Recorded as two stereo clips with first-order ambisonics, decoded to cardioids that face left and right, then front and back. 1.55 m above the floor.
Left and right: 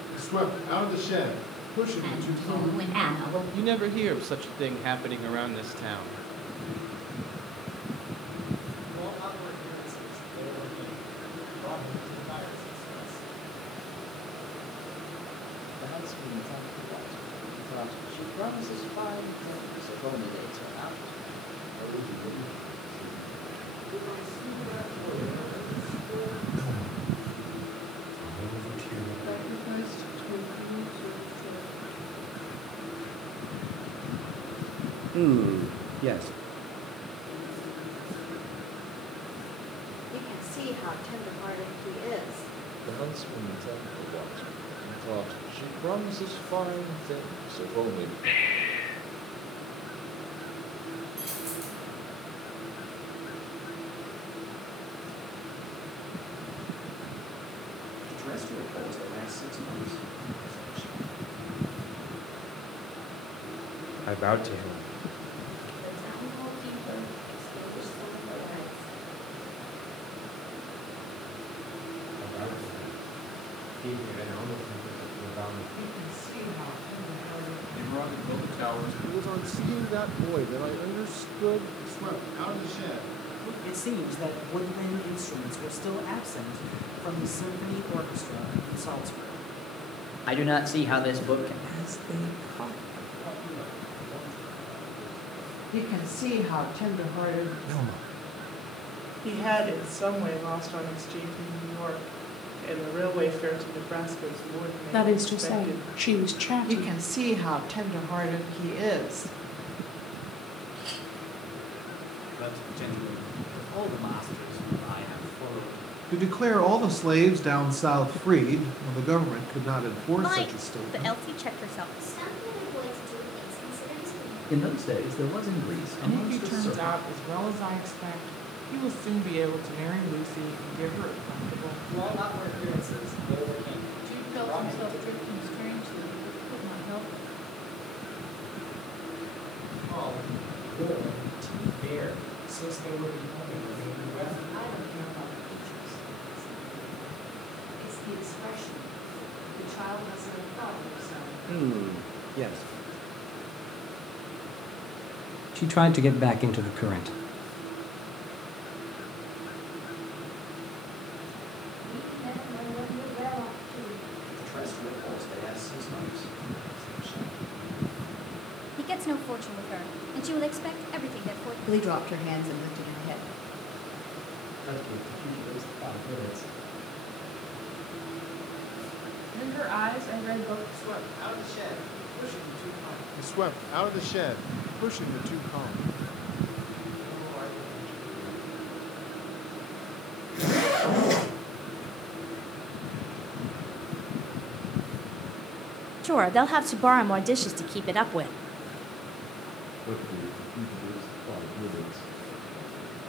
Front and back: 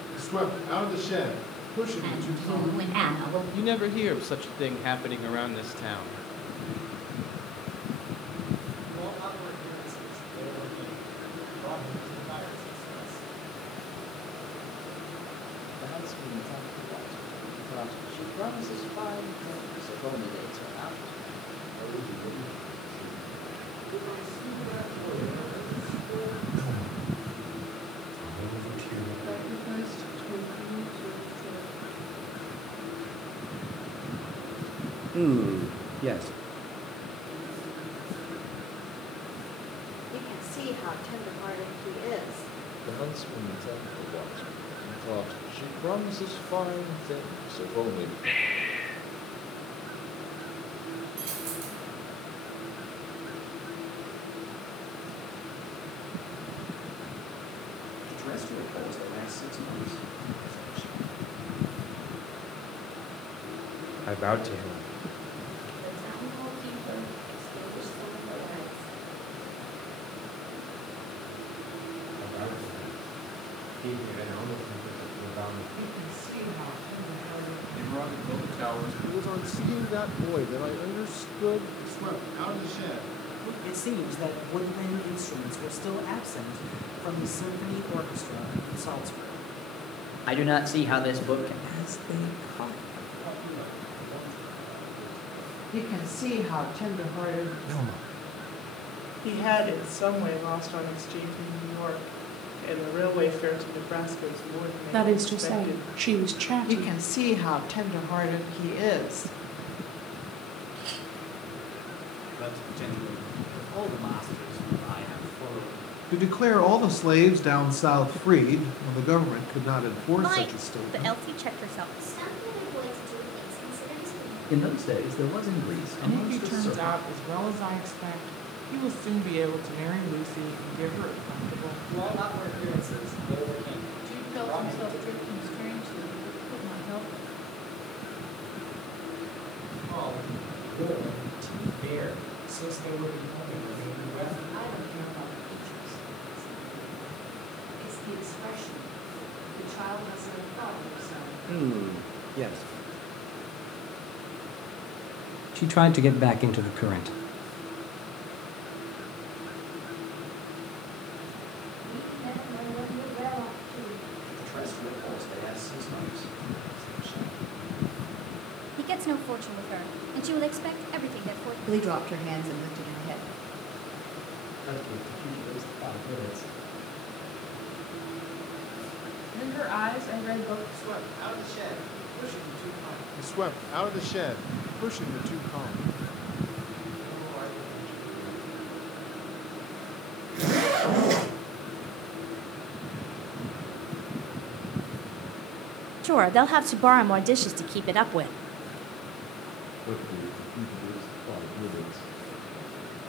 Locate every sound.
0.1 s a man speaking: 90° left, 3 m
2.0 s a woman speaking: 165° right, 2 m
3.5 s a man speaking: 45° right, 0.9 m
8.9 s a man speaking: 150° left, 4.5 m
15.8 s a man speaking: 50° left, 2.5 m
21.8 s a man speaking: 170° left, 6.5 m
23.8 s a man speaking: 165° left, 5 m
26.5 s a man speaking: 165° right, 3 m
29.2 s a woman speaking: 105° left, 2.5 m
35.1 s a man speaking: 110° right, 0.9 m
40.1 s a woman speaking: 40° left, 4 m
42.9 s a man speaking: 45° right, 1.3 m
48.2 s breathing: 80° left, 1.5 m
51.2 s a dropped coin: 175° right, 8 m
58.0 s a man speaking: 5° left, 2.5 m
64.1 s a man speaking: 60° left, 1.1 m
65.8 s a woman speaking: 170° left, 6 m
72.2 s a man speaking: 175° left, 2.5 m
75.7 s a woman speaking: 175° right, 7.5 m
77.7 s a man speaking: 110° left, 3.5 m
79.0 s a man speaking: 45° right, 0.7 m
81.8 s a man speaking: 145° right, 2.5 m
83.6 s a man speaking: 30° left, 2 m
90.3 s a man speaking: 40° left, 1.6 m
91.6 s a woman speaking: 15° right, 1.1 m
93.1 s a man speaking: 170° right, 7 m
95.7 s a woman speaking: 65° left, 1.6 m
97.7 s a man speaking: 120° right, 0.6 m
99.2 s a woman speaking: 5° left, 2.5 m
104.9 s a woman speaking: 135° left, 1.6 m
106.7 s a woman speaking: 15° right, 1.5 m
110.8 s a clink: 165° right, 4.5 m
112.4 s a man speaking: 50° left, 2.5 m
116.1 s a man speaking: 15° right, 0.8 m
120.2 s a woman speaking: 155° left, 0.9 m
122.0 s a woman speaking: 165° left, 7 m
124.5 s a man speaking: 25° left, 1.1 m
126.0 s a woman speaking: 145° right, 1.1 m
131.9 s a man speaking: 150° left, 5 m
134.1 s a woman speaking: 60° left, 3.5 m
139.8 s a man speaking: 165° right, 5.5 m
144.5 s a woman speaking: 175° left, 5 m
151.5 s a man speaking: 135° right, 1.0 m
155.6 s a man speaking: 25° left, 0.6 m
161.9 s a woman speaking: 165° right, 4.5 m
164.3 s a man speaking: straight behind, 6.5 m
168.8 s a woman speaking: 170° left, 0.9 m
171.7 s a woman speaking: 130° left, 1.2 m
174.7 s a man speaking: 20° left, 4 m
179.3 s a woman speaking: 45° right, 1.5 m
180.7 s a man speaking: 155° left, 5.5 m
183.2 s a man speaking: 65° left, 0.5 m
187.0 s a man speaking: straight behind, 5 m
190.3 s a zipper: 155° left, 5 m
196.0 s a woman speaking: 165° right, 0.5 m
199.8 s a man speaking: 30° left, 1.7 m